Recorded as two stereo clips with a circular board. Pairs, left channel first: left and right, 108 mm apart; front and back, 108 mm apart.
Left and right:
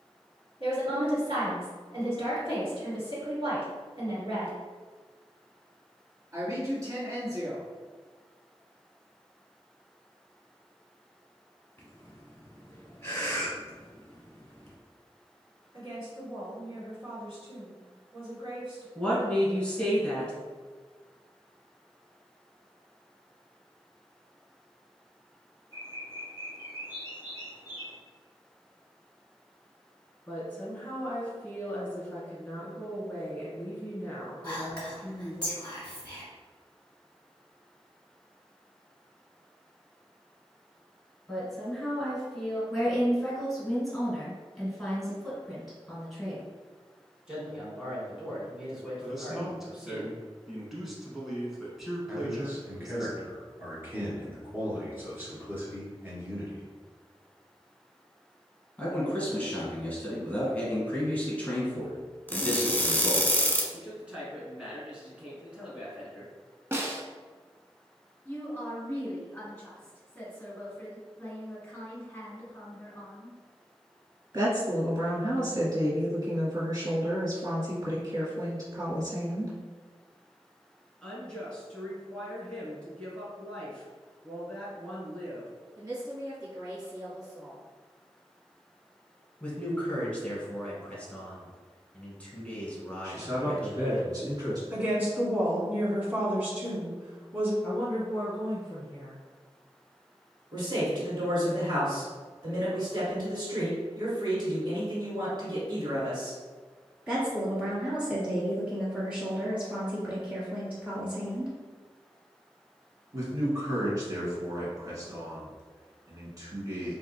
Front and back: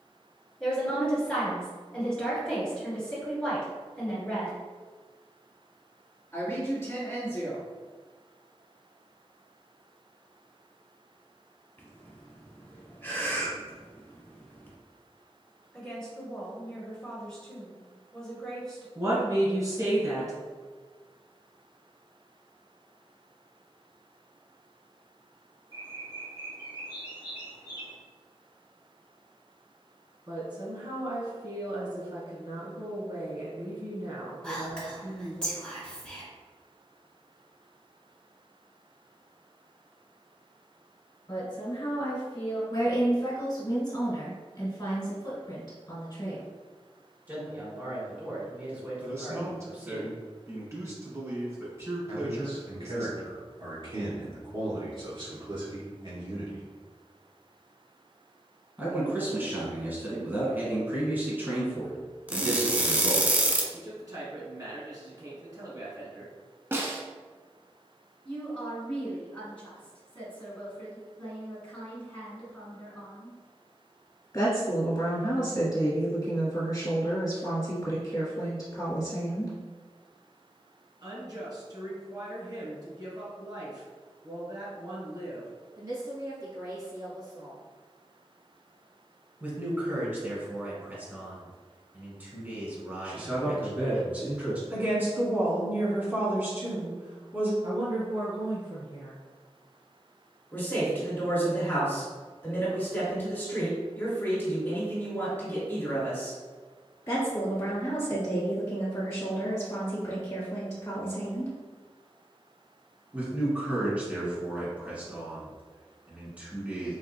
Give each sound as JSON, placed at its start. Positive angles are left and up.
{"t": 0.6, "sound": "a woman speaking", "azimuth_deg": -80, "distance_m": 1.8}
{"t": 6.3, "sound": "a woman speaking", "azimuth_deg": -55, "distance_m": 2.0}
{"t": 11.8, "sound": "breathing", "azimuth_deg": 50, "distance_m": 1.1}
{"t": 15.7, "sound": "a woman speaking", "azimuth_deg": -80, "distance_m": 2.0}
{"t": 18.9, "sound": "a woman speaking", "azimuth_deg": 160, "distance_m": 1.4}
{"t": 25.7, "sound": "a bird", "azimuth_deg": -145, "distance_m": 1.6}
{"t": 30.3, "sound": "a woman speaking", "azimuth_deg": 155, "distance_m": 1.5}
{"t": 34.4, "sound": "whispering", "azimuth_deg": 60, "distance_m": 1.3}
{"t": 41.3, "sound": "a woman speaking", "azimuth_deg": 5, "distance_m": 1.4}
{"t": 42.7, "sound": "a woman speaking", "azimuth_deg": 0, "distance_m": 1.6}
{"t": 47.3, "sound": "a man speaking", "azimuth_deg": -160, "distance_m": 1.7}
{"t": 49.0, "sound": "a man speaking", "azimuth_deg": -175, "distance_m": 1.4}
{"t": 52.1, "sound": "a man speaking", "azimuth_deg": -155, "distance_m": 1.8}
{"t": 58.8, "sound": "a man speaking", "azimuth_deg": 140, "distance_m": 1.3}
{"t": 62.3, "sound": "crushing", "azimuth_deg": 130, "distance_m": 0.5}
{"t": 63.7, "sound": "a man speaking", "azimuth_deg": -165, "distance_m": 1.3}
{"t": 66.7, "sound": "a snare drum", "azimuth_deg": -135, "distance_m": 0.5}
{"t": 68.2, "sound": "a woman speaking", "azimuth_deg": 50, "distance_m": 1.6}
{"t": 74.3, "sound": "a woman speaking", "azimuth_deg": -45, "distance_m": 1.8}
{"t": 81.0, "sound": "a woman speaking", "azimuth_deg": 165, "distance_m": 1.4}
{"t": 85.8, "sound": "a woman speaking", "azimuth_deg": -135, "distance_m": 1.7}
{"t": 89.4, "sound": "a man speaking", "azimuth_deg": 145, "distance_m": 1.1}
{"t": 93.0, "sound": "a man speaking", "azimuth_deg": -110, "distance_m": 1.8}
{"t": 94.7, "sound": "a woman speaking", "azimuth_deg": -135, "distance_m": 1.1}
{"t": 97.6, "sound": "a woman speaking", "azimuth_deg": 160, "distance_m": 1.6}
{"t": 100.5, "sound": "a man speaking", "azimuth_deg": -65, "distance_m": 1.9}
{"t": 107.1, "sound": "a woman speaking", "azimuth_deg": -30, "distance_m": 1.1}
{"t": 113.1, "sound": "a man speaking", "azimuth_deg": -115, "distance_m": 1.4}